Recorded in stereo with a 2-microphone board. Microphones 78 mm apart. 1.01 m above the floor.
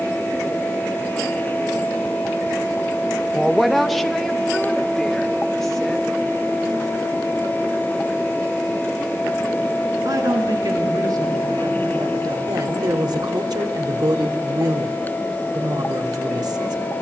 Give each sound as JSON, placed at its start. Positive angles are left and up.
{"t": 3.3, "sound": "a woman speaking", "side_deg": -5, "distance_m": 1.0}
{"t": 10.1, "sound": "a woman speaking", "side_deg": -65, "distance_m": 3.0}
{"t": 12.5, "sound": "a woman speaking", "side_deg": -65, "distance_m": 3.5}